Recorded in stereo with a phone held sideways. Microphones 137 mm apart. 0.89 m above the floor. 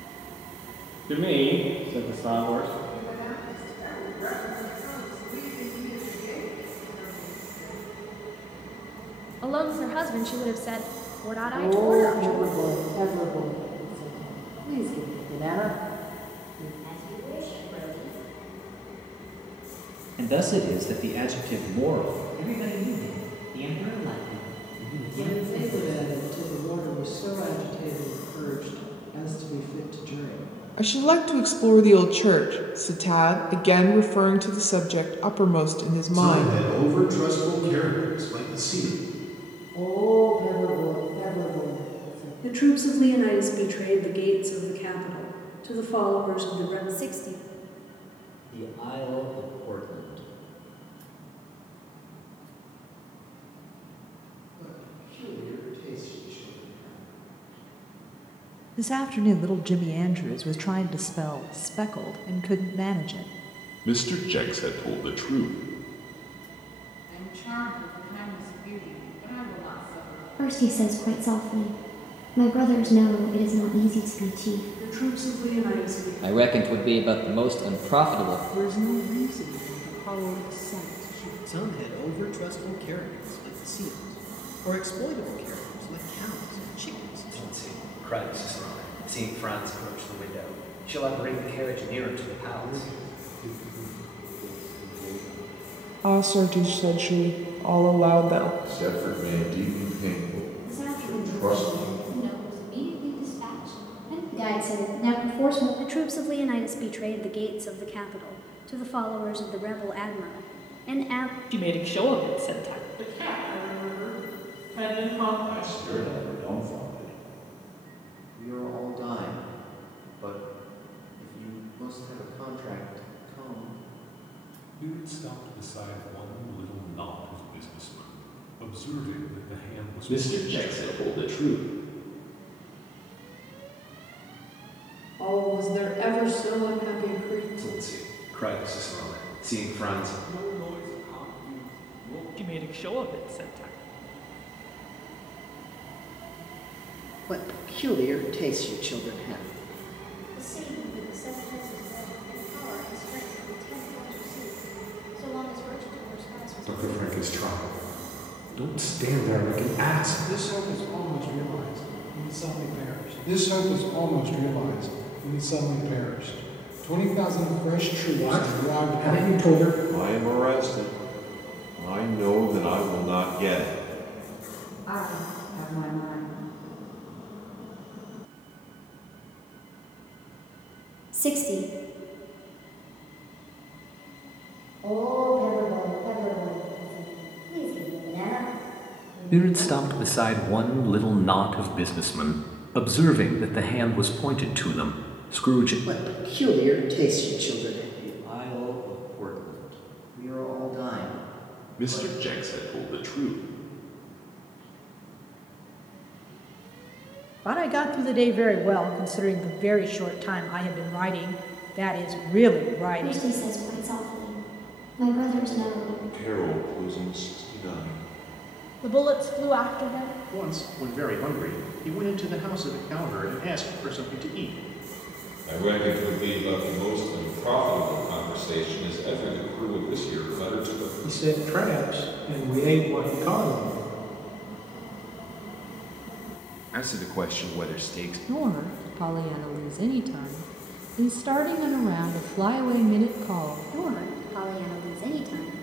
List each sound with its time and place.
1.1 s a man speaking: 45° right (ahead or behind), 1.1 m
2.9 s a woman speaking: 65° left (ahead or behind), 4 m
9.4 s a woman speaking: centre (ahead or behind), 0.7 m
11.5 s a woman speaking: 35° right (ahead or behind), 1.0 m
16.8 s a woman speaking: 20° right (ahead or behind), 5 m
20.2 s a man speaking: 70° right (ahead or behind), 1.1 m
22.4 s a man speaking: 70° right (ahead or behind), 1.5 m
25.2 s a woman speaking: 70° left (ahead or behind), 2.0 m
30.8 s a woman speaking: 45° left (ahead or behind), 0.6 m
36.1 s a man speaking: 30° right (ahead or behind), 4.5 m
39.7 s a woman speaking: 80° left, 4.5 m
42.4 s a woman speaking: 70° left (ahead or behind), 2.0 m
46.9 s a woman speaking: 70° right (ahead or behind), 1.0 m
48.5 s a man speaking: 60° left (ahead or behind), 2.5 m
54.6 s a man speaking: 80° right, 4 m
58.8 s a woman speaking: 5° left (ahead or behind), 0.5 m
63.9 s a man speaking: 40° left (ahead or behind), 0.9 m
67.1 s a woman speaking: 75° left (ahead or behind), 4.5 m
70.4 s a woman speaking: 55° left (ahead or behind), 0.8 m
74.8 s a woman speaking: 25° right (ahead or behind), 3 m
76.2 s a man speaking: 40° right (ahead or behind), 0.5 m
78.5 s a woman speaking: 30° left (ahead or behind), 0.9 m
81.5 s a man speaking: 60° left (ahead or behind), 1.0 m
87.3 s a man speaking: 15° left (ahead or behind), 2 m
92.6 s a man speaking: 50° right (ahead or behind), 2 m
96.0 s a woman speaking: 60° right (ahead or behind), 0.6 m
98.6 s a man speaking: 50° right (ahead or behind), 3 m
100.7 s a woman speaking: 5° left (ahead or behind), 2 m
102.1 s a woman speaking: 50° right (ahead or behind), 2 m
104.3 s a woman speaking: 35° left (ahead or behind), 1.6 m
105.8 s a woman speaking: 5° left (ahead or behind), 0.9 m
111.5 s a woman speaking: 50° left (ahead or behind), 1.1 m
113.0 s a woman speaking: 40° right (ahead or behind), 4.5 m
115.5 s a man speaking: 20° right (ahead or behind), 4.5 m
118.4 s a man speaking: 40° right (ahead or behind), 3.5 m
124.8 s a man speaking: 55° left (ahead or behind), 2.5 m
130.1 s a man speaking: 45° left (ahead or behind), 1.8 m
135.2 s a woman speaking: 60° left (ahead or behind), 2 m
137.6 s a man speaking: 15° left (ahead or behind), 1.4 m
140.2 s a man speaking: 15° right (ahead or behind), 3 m
142.4 s a woman speaking: 5° left (ahead or behind), 0.9 m
147.3 s a man speaking: 10° left (ahead or behind), 0.9 m
150.3 s a woman speaking: 5° right (ahead or behind), 3.5 m
156.7 s a man speaking: 80° right, 1.9 m
160.3 s a man speaking: 5° left (ahead or behind), 4 m
163.2 s a man speaking: 70° left (ahead or behind), 2.0 m
168.2 s a man speaking: 60° left (ahead or behind), 1.3 m
169.8 s a man speaking: 55° right (ahead or behind), 0.9 m
174.9 s a woman speaking: 45° left (ahead or behind), 3 m
181.1 s a woman speaking: 40° right (ahead or behind), 1.7 m
184.8 s a woman speaking: 60° right (ahead or behind), 4.5 m
189.3 s a man speaking: 15° left (ahead or behind), 0.8 m
195.9 s a man speaking: 35° right (ahead or behind), 2.0 m
198.0 s a man speaking: 20° right (ahead or behind), 1.8 m
200.2 s a man speaking: 20° right (ahead or behind), 4.5 m
201.8 s a man speaking: 25° left (ahead or behind), 1.4 m
207.4 s a woman speaking: 5° left (ahead or behind), 0.7 m
213.0 s a woman speaking: 30° right (ahead or behind), 3.5 m
216.0 s a man speaking: 35° left (ahead or behind), 2.5 m
218.8 s a woman speaking: 30° left (ahead or behind), 0.8 m
220.3 s a man speaking: 5° right (ahead or behind), 1.7 m
225.5 s a man speaking: 70° right (ahead or behind), 3.5 m
231.0 s a man speaking: 25° right (ahead or behind), 1.9 m
236.7 s a man speaking: 15° left (ahead or behind), 0.8 m
238.3 s a woman speaking: 35° right (ahead or behind), 0.6 m
243.7 s a woman speaking: 30° right (ahead or behind), 1.0 m